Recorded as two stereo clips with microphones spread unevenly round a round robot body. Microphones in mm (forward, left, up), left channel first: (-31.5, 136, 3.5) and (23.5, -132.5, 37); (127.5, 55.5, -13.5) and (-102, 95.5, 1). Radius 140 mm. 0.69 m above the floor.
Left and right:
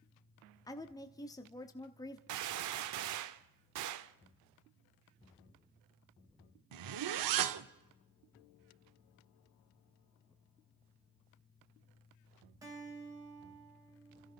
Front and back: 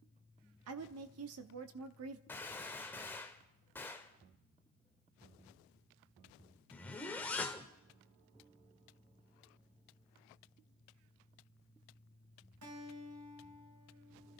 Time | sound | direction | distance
0.7 | a woman speaking | 175° left | 0.8 m
2.3 | a gunshot | 95° right | 0.6 m
6.7 | a zipper | 95° right | 0.6 m
12.6 | a guitar | 160° right | 4 m